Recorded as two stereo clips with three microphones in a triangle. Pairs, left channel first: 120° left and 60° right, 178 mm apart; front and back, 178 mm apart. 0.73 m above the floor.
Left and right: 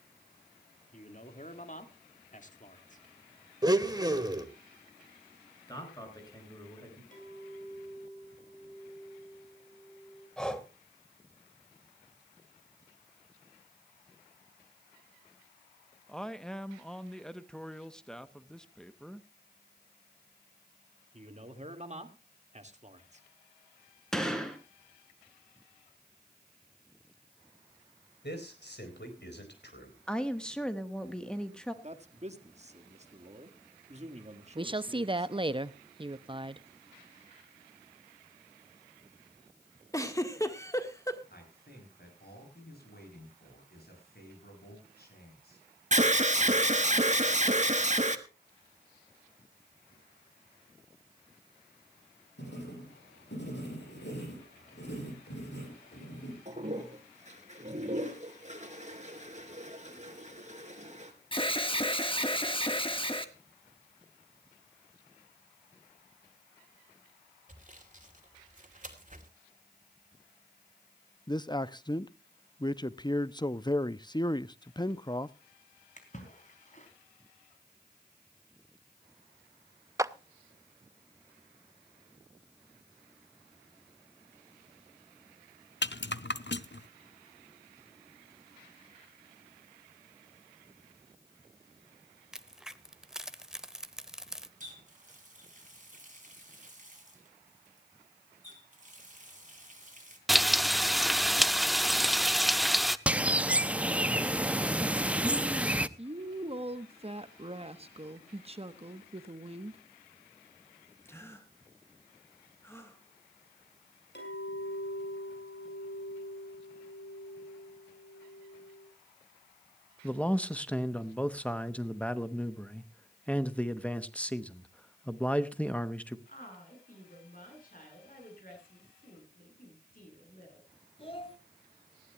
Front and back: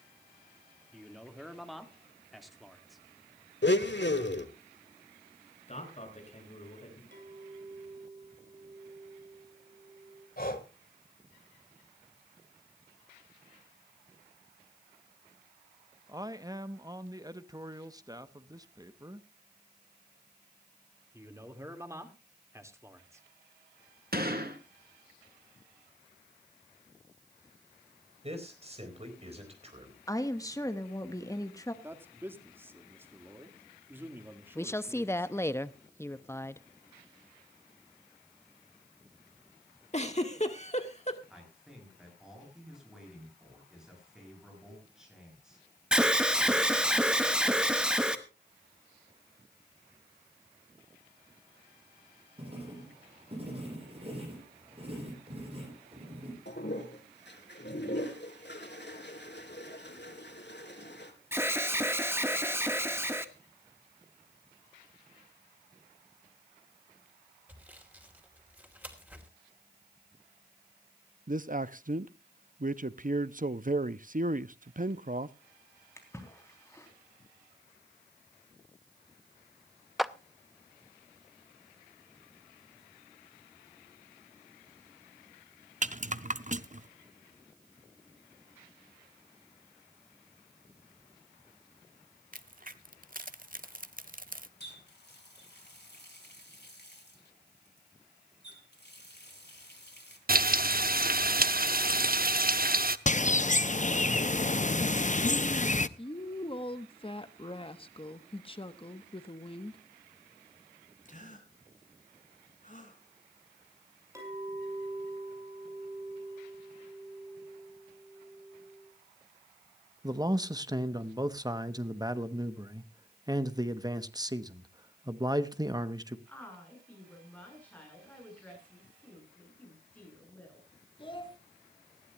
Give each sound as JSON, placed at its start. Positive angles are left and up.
{"t": 0.9, "sound": "a man speaking", "azimuth_deg": 90, "distance_m": 1.7}
{"t": 3.6, "sound": "a blender", "azimuth_deg": 5, "distance_m": 1.4}
{"t": 5.7, "sound": "a man speaking", "azimuth_deg": 50, "distance_m": 7.5}
{"t": 7.1, "sound": "a clink", "azimuth_deg": 165, "distance_m": 7.0}
{"t": 10.4, "sound": "breathing", "azimuth_deg": 35, "distance_m": 1.7}
{"t": 16.1, "sound": "a man speaking", "azimuth_deg": -160, "distance_m": 0.8}
{"t": 21.1, "sound": "a man speaking", "azimuth_deg": -110, "distance_m": 2.0}
{"t": 24.1, "sound": "a gunshot", "azimuth_deg": -155, "distance_m": 2.5}
{"t": 28.2, "sound": "a man speaking", "azimuth_deg": 125, "distance_m": 4.0}
{"t": 30.1, "sound": "a woman speaking", "azimuth_deg": 40, "distance_m": 1.1}
{"t": 31.8, "sound": "a man speaking", "azimuth_deg": -105, "distance_m": 1.7}
{"t": 34.5, "sound": "a woman speaking", "azimuth_deg": -60, "distance_m": 0.6}
{"t": 39.9, "sound": "a giggle", "azimuth_deg": 50, "distance_m": 1.6}
{"t": 41.3, "sound": "a man speaking", "azimuth_deg": 95, "distance_m": 9.0}
{"t": 45.9, "sound": "an alarm", "azimuth_deg": -95, "distance_m": 1.3}
{"t": 52.4, "sound": "writing", "azimuth_deg": 125, "distance_m": 8.5}
{"t": 56.5, "sound": "a toilet flushing", "azimuth_deg": -10, "distance_m": 3.5}
{"t": 61.3, "sound": "an alarm", "azimuth_deg": 120, "distance_m": 1.2}
{"t": 67.5, "sound": "sawing", "azimuth_deg": -100, "distance_m": 2.5}
{"t": 71.3, "sound": "a man speaking", "azimuth_deg": 180, "distance_m": 0.6}
{"t": 76.0, "sound": "a splash", "azimuth_deg": 75, "distance_m": 4.0}
{"t": 80.0, "sound": "a clap", "azimuth_deg": -90, "distance_m": 0.5}
{"t": 85.8, "sound": "a rattle", "azimuth_deg": 130, "distance_m": 0.6}
{"t": 92.3, "sound": "a crack", "azimuth_deg": -145, "distance_m": 0.9}
{"t": 94.6, "sound": "a running tap", "azimuth_deg": -15, "distance_m": 3.5}
{"t": 100.3, "sound": "frying", "azimuth_deg": -150, "distance_m": 0.6}
{"t": 103.1, "sound": "a bird", "azimuth_deg": 20, "distance_m": 0.6}
{"t": 106.0, "sound": "a woman speaking", "azimuth_deg": -35, "distance_m": 1.0}
{"t": 111.0, "sound": "a gasp", "azimuth_deg": 45, "distance_m": 3.0}
{"t": 114.2, "sound": "a clink", "azimuth_deg": 105, "distance_m": 6.0}
{"t": 120.0, "sound": "a man speaking", "azimuth_deg": -170, "distance_m": 0.9}
{"t": 126.3, "sound": "a woman speaking", "azimuth_deg": 80, "distance_m": 9.5}
{"t": 131.0, "sound": "a child speaking", "azimuth_deg": 60, "distance_m": 2.0}